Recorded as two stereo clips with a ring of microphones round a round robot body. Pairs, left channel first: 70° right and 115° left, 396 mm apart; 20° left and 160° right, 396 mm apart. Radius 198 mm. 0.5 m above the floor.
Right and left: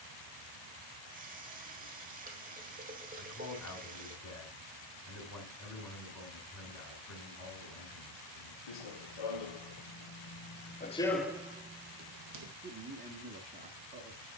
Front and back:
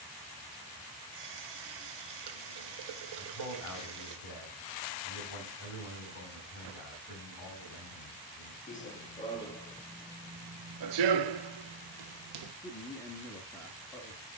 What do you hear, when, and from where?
1.1 s a running tap: straight behind, 1.5 m
3.2 s a man speaking: 20° right, 4 m
8.7 s running footsteps: 50° right, 1.5 m; by 12.5 s 170° left, 1.4 m
12.6 s a man speaking: 95° left, 1.1 m